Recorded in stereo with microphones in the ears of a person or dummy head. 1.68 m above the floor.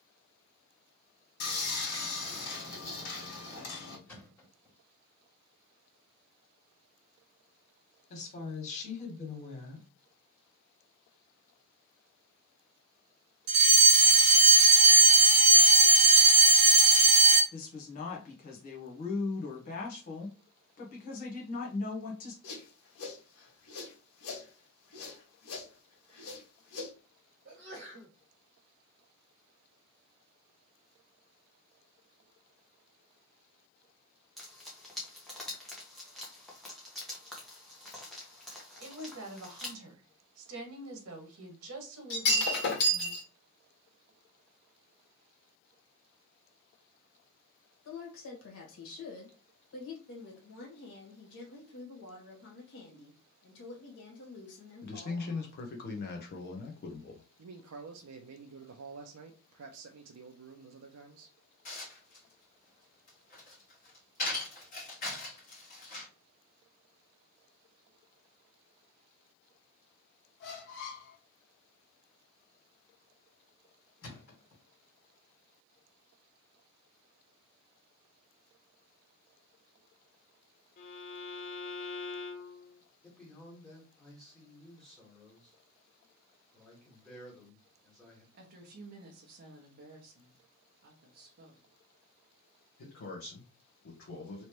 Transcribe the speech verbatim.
As far as she had been aware, this was not because they were rude or bashful, but because they did not know what to say. It was that of a hunter, standing as though he had just delivered a statement. The lark said perhaps he should, but he then with one hand he gently threw the water upon the candy until it began to loosen and fall. Distinction is perfectly natural and equitable. You mean Carlos may have made me go to the hall last night? Perhaps sent me to the old room those other times? Beyond that, I see new sorrows, but I can bear them as I have. After a few minutes of silent embarrassment, Athos spoke. Kit Carson, with twelve of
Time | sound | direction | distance
1.4 | sawing | 65° left (ahead or behind) | 2 m
4.1 | a thud | 10° left (ahead or behind) | 2 m
8.1 | a woman speaking | 40° left (ahead or behind) | 1.5 m
13.5 | a fire alarm | 50° right (ahead or behind) | 1.3 m
17.5 | a woman speaking | 45° left (ahead or behind) | 1.0 m
22.4 | a whoosh | 85° left | 1.6 m
27.4 | a sneeze | 55° right (ahead or behind) | 1.3 m
34.4 | frying | 5° left (ahead or behind) | 1.0 m
38.8 | a woman speaking | 85° right | 1.3 m
42.1 | breaking glass | 60° left (ahead or behind) | 1.6 m
47.9 | a woman speaking | 75° left (ahead or behind) | 1.6 m
50.1 | a woman speaking | 60° left (ahead or behind) | 1.2 m
54.8 | a man speaking | 50° left (ahead or behind) | 0.9 m
57.4 | a man speaking | 80° right | 0.5 m
61.6 | dishes clattering | 45° left (ahead or behind) | 1.6 m
70.4 | a squeak | 55° left (ahead or behind) | 1.1 m
74.0 | a thud | 60° left (ahead or behind) | 2.5 m
80.8 | a violin | 40° left (ahead or behind) | 0.6 m
83.0 | a man speaking | 5° left (ahead or behind) | 1.7 m
88.3 | a woman speaking | 45° right (ahead or behind) | 0.7 m
92.8 | a man speaking | 65° left (ahead or behind) | 1.1 m